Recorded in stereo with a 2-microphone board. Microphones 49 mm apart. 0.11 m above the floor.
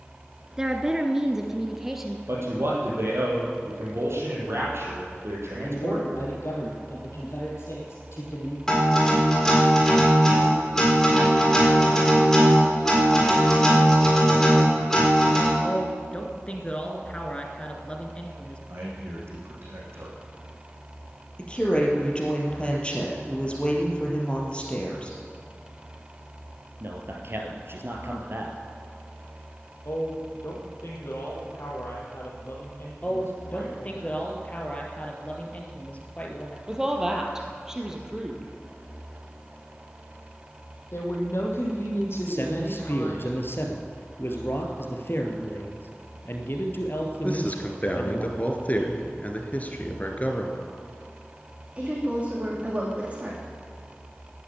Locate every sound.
0.6 s a woman speaking: 15° right (ahead or behind), 1.1 m; by 2.2 s 5° right (ahead or behind), 1.6 m
2.3 s a man speaking: 65° right (ahead or behind), 4.5 m
5.5 s a man speaking: 70° left (ahead or behind), 3.5 m
8.7 s a guitar: 10° left (ahead or behind), 7 m
15.6 s a man speaking: 25° left (ahead or behind), 1.7 m
18.7 s a man speaking: 60° right (ahead or behind), 5.5 m
21.4 s a woman speaking: 20° left (ahead or behind), 3.5 m
26.8 s a man speaking: 55° right (ahead or behind), 2.5 m
29.9 s a man speaking: 60° left (ahead or behind), 4 m
33.0 s a man speaking: 30° left (ahead or behind), 2.5 m
36.7 s a woman speaking: 10° right (ahead or behind), 2.5 m
40.9 s a woman speaking: 60° left (ahead or behind), 3 m
42.3 s a man speaking: 50° left (ahead or behind), 2 m
47.2 s a man speaking: 35° left (ahead or behind), 2.0 m
51.8 s a woman speaking: 25° right (ahead or behind), 5.5 m